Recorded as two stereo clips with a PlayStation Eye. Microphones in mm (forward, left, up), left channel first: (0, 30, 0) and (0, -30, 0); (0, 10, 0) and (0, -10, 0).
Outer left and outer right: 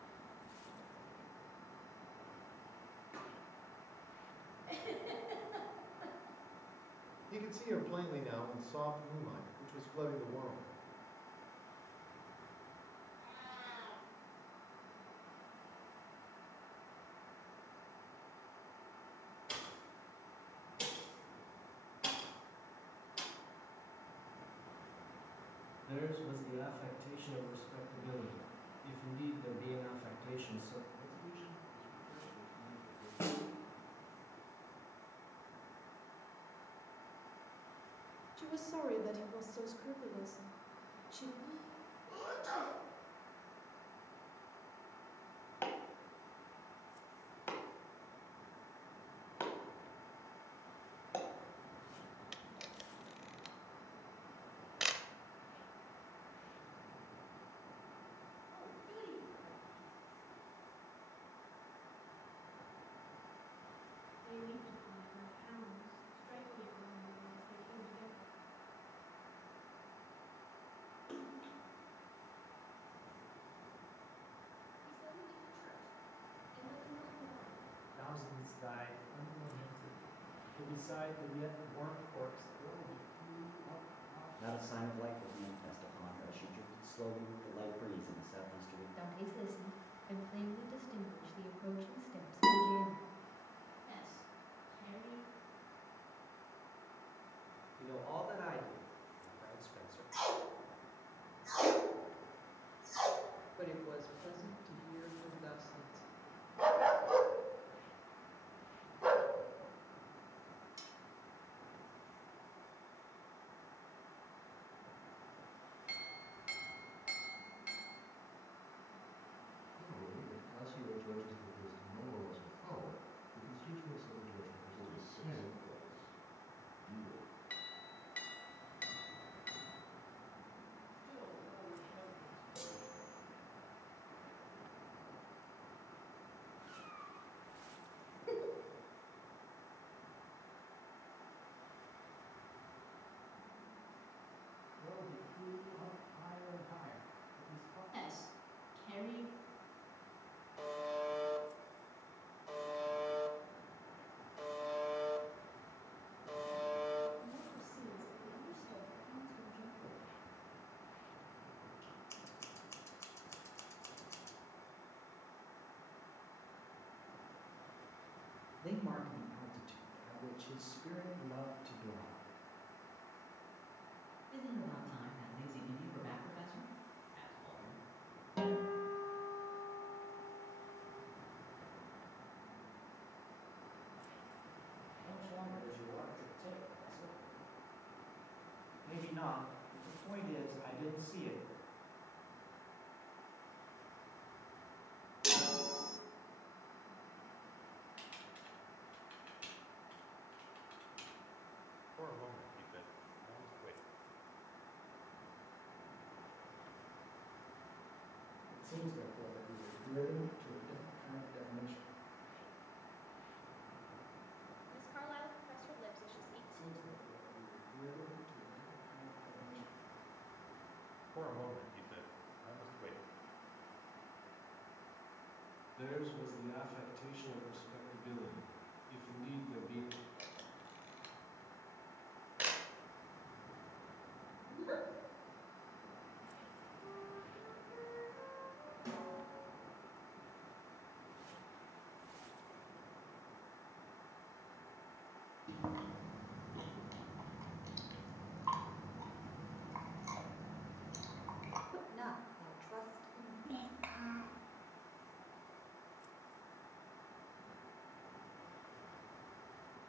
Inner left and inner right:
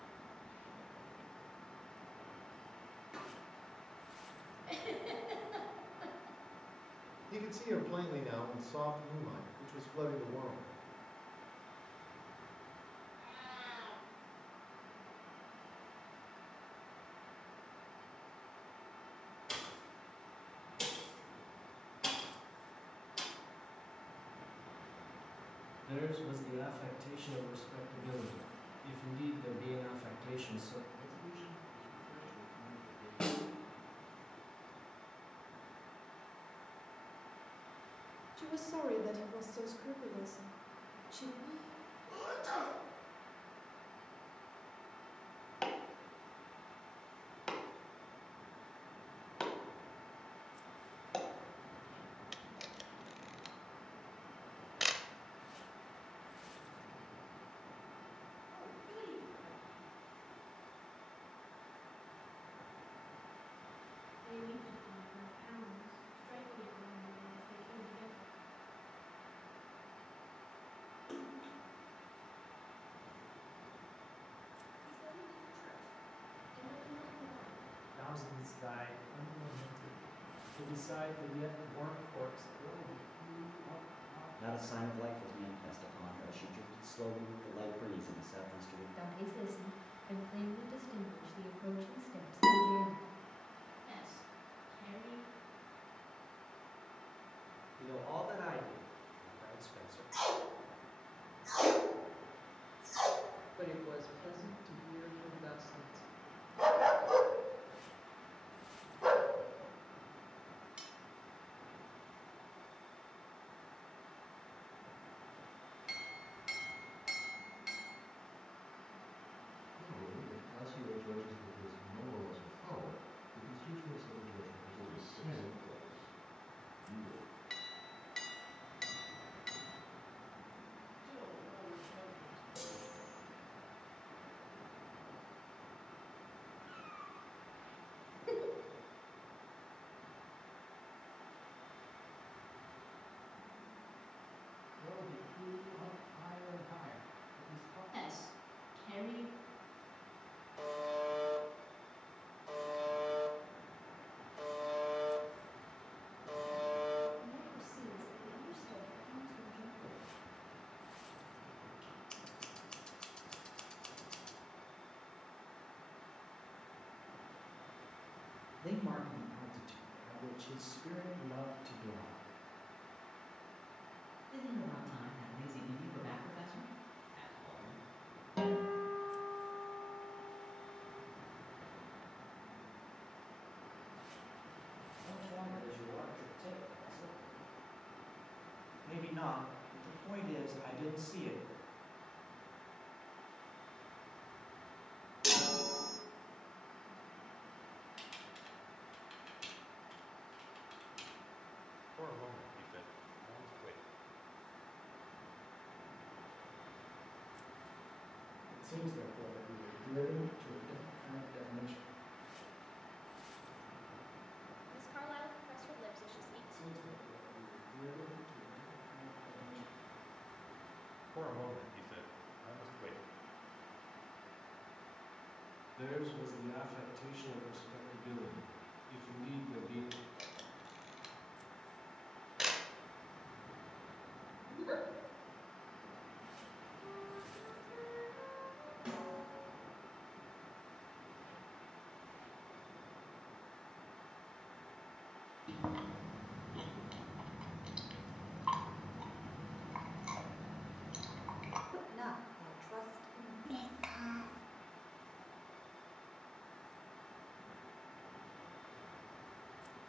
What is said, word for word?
He could see her plainly now in the soft moonlight which was flooding the world. Theirs was the affectation of respectability, if indeed there be an affectation so... Resolution is refreshing communication. She was sorry that he was so scrupulous. She... They leaped upon it like hounds, striking at one another as they came together. Please go with me to church, and let them know you're wanted. Thousands died unlamented, for beside the yet warm corpse, girl flew up high. Not a sign of life was manifest upon her as she drifted slowly with the light breeze in the southeasterly. Dantes listened, and plainly distinguished the approaching steps of the jailer. Yes, Terry. You know all that I do, inquired Spencer. But it was pleasant to hear from Gus Hudson. Probably, as he rejoiced with his inaugural as a father, the constituents of the George household were saying, Still, father's judgment. Well, he flew up higher and higher, but he spun. Yes, Terry. Seems that he understood how to interpret it. They marked the altitude at which his spirit loved to glide. Isn't it about time that lazy Indian were back, Professor? asked Walter. How much longer does your water trip take, Professor? Maybe not, but the point is, I didn't see it. For a moment, he said, I must wait. It seems, therefore, that we were driven to a different kind of definition. Miss Carlyle compressed her lips as she speaks. It seems, therefore, that we were driven to a different kind of definition. For a moment, he said, I must wait. Theirs was the affectation of respectability, if indeed there be... Put not thy trust in Becca.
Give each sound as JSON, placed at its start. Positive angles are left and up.
{"t": 3.1, "sound": "a thud", "side_deg": -30, "distance_m": 2.5}
{"t": 4.7, "sound": "a giggle", "side_deg": -40, "distance_m": 1.7}
{"t": 7.3, "sound": "a man speaking", "side_deg": -15, "distance_m": 1.0}
{"t": 13.2, "sound": "a cat meowing", "side_deg": -70, "distance_m": 2.5}
{"t": 19.5, "sound": "a pop", "side_deg": 15, "distance_m": 2.5}
{"t": 25.9, "sound": "a man speaking", "side_deg": -30, "distance_m": 1.8}
{"t": 30.9, "sound": "a man speaking", "side_deg": -20, "distance_m": 2.0}
{"t": 33.2, "sound": "a snare drum", "side_deg": 45, "distance_m": 1.0}
{"t": 38.4, "sound": "a woman speaking", "side_deg": 0, "distance_m": 0.9}
{"t": 41.4, "sound": "a sneeze", "side_deg": 0, "distance_m": 2.5}
{"t": 45.6, "sound": "chopping", "side_deg": 35, "distance_m": 1.3}
{"t": 52.3, "sound": "a camera shutter", "side_deg": -10, "distance_m": 0.5}
{"t": 58.5, "sound": "a woman speaking", "side_deg": 10, "distance_m": 2.0}
{"t": 64.2, "sound": "a woman speaking", "side_deg": -15, "distance_m": 4.5}
{"t": 71.1, "sound": "a splash", "side_deg": 15, "distance_m": 1.0}
{"t": 74.8, "sound": "a woman speaking", "side_deg": -10, "distance_m": 2.5}
{"t": 78.0, "sound": "a man speaking", "side_deg": 25, "distance_m": 1.7}
{"t": 82.6, "sound": "a man speaking", "side_deg": 5, "distance_m": 1.8}
{"t": 84.4, "sound": "a man speaking", "side_deg": 25, "distance_m": 1.1}
{"t": 89.0, "sound": "a woman speaking", "side_deg": 5, "distance_m": 1.4}
{"t": 92.4, "sound": "a guitar", "side_deg": 5, "distance_m": 1.0}
{"t": 93.9, "sound": "a woman speaking", "side_deg": -40, "distance_m": 3.5}
{"t": 97.8, "sound": "a man speaking", "side_deg": 15, "distance_m": 1.4}
{"t": 100.1, "sound": "tape being pulled", "side_deg": 5, "distance_m": 2.0}
{"t": 103.6, "sound": "a woman speaking", "side_deg": 5, "distance_m": 0.9}
{"t": 106.6, "sound": "a dog barking", "side_deg": -20, "distance_m": 0.8}
{"t": 110.8, "sound": "cutlery clinking", "side_deg": -65, "distance_m": 1.7}
{"t": 115.9, "sound": "a clink", "side_deg": -20, "distance_m": 1.2}
{"t": 119.8, "sound": "a man speaking", "side_deg": 10, "distance_m": 2.5}
{"t": 124.8, "sound": "a man speaking", "side_deg": -45, "distance_m": 3.5}
{"t": 127.5, "sound": "a clink", "side_deg": 25, "distance_m": 0.6}
{"t": 131.1, "sound": "a woman speaking", "side_deg": -40, "distance_m": 2.0}
{"t": 132.6, "sound": "a chime", "side_deg": -10, "distance_m": 1.3}
{"t": 136.7, "sound": "a cat meowing", "side_deg": -5, "distance_m": 1.3}
{"t": 138.3, "sound": "a giggle", "side_deg": 45, "distance_m": 0.8}
{"t": 144.8, "sound": "a man speaking", "side_deg": -40, "distance_m": 3.0}
{"t": 147.9, "sound": "a woman speaking", "side_deg": 5, "distance_m": 3.5}
{"t": 150.6, "sound": "a buzzer", "side_deg": -5, "distance_m": 0.8}
{"t": 157.2, "sound": "a woman speaking", "side_deg": -45, "distance_m": 1.8}
{"t": 159.8, "sound": "a finger snap", "side_deg": -40, "distance_m": 3.5}
{"t": 162.1, "sound": "scissors", "side_deg": 50, "distance_m": 0.8}
{"t": 168.6, "sound": "a man speaking", "side_deg": -10, "distance_m": 1.1}
{"t": 174.3, "sound": "a man speaking", "side_deg": -10, "distance_m": 3.0}
{"t": 178.4, "sound": "a guitar", "side_deg": -5, "distance_m": 1.3}
{"t": 185.0, "sound": "a man speaking", "side_deg": -60, "distance_m": 3.0}
{"t": 188.8, "sound": "a man speaking", "side_deg": 30, "distance_m": 1.7}
{"t": 195.2, "sound": "a chime", "side_deg": -10, "distance_m": 0.6}
{"t": 198.0, "sound": "typing on a keyboard", "side_deg": -25, "distance_m": 1.8}
{"t": 202.0, "sound": "a man speaking", "side_deg": -25, "distance_m": 1.0}
{"t": 208.6, "sound": "a man speaking", "side_deg": -30, "distance_m": 1.6}
{"t": 214.7, "sound": "a woman speaking", "side_deg": 20, "distance_m": 0.9}
{"t": 216.5, "sound": "a man speaking", "side_deg": 15, "distance_m": 2.5}
{"t": 221.2, "sound": "a man speaking", "side_deg": -30, "distance_m": 1.4}
{"t": 225.8, "sound": "a man speaking", "side_deg": 10, "distance_m": 2.5}
{"t": 229.9, "sound": "a camera shutter", "side_deg": -25, "distance_m": 1.1}
{"t": 234.5, "sound": "a giggle", "side_deg": -50, "distance_m": 3.0}
{"t": 236.8, "sound": "a flute", "side_deg": 55, "distance_m": 2.0}
{"t": 238.8, "sound": "a snare drum", "side_deg": -60, "distance_m": 4.0}
{"t": 245.5, "sound": "chewing", "side_deg": -60, "distance_m": 0.9}
{"t": 251.7, "sound": "a woman speaking", "side_deg": -10, "distance_m": 0.9}
{"t": 253.4, "sound": "a child speaking", "side_deg": -30, "distance_m": 0.5}